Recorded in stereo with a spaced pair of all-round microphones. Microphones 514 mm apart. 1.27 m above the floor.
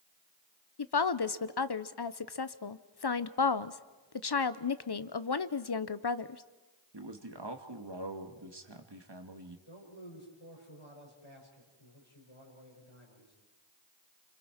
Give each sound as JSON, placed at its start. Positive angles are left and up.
{"t": 0.8, "sound": "a woman speaking", "side_deg": 50, "distance_m": 0.7}
{"t": 6.9, "sound": "a man speaking", "side_deg": -55, "distance_m": 1.5}
{"t": 9.7, "sound": "a man speaking", "side_deg": 80, "distance_m": 5.5}